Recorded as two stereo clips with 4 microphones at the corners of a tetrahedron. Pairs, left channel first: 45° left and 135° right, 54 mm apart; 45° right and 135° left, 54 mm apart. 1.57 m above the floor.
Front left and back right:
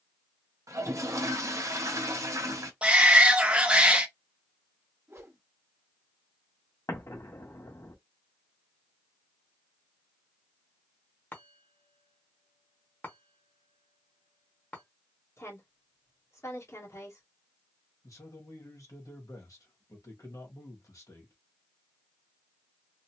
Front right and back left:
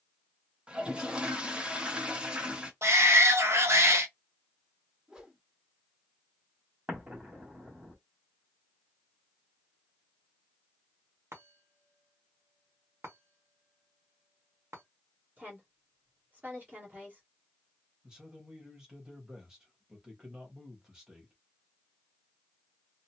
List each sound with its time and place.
0.7 s a toilet flushing: 155° right, 0.7 m
2.8 s a shout: 160° left, 0.5 m
5.1 s a whoosh: 155° right, 1.0 m
6.9 s an explosion: 70° left, 1.2 m
11.3 s a chime: 95° left, 1.3 m
15.4 s a woman speaking: 75° left, 1.5 m
18.0 s a man speaking: 55° left, 1.6 m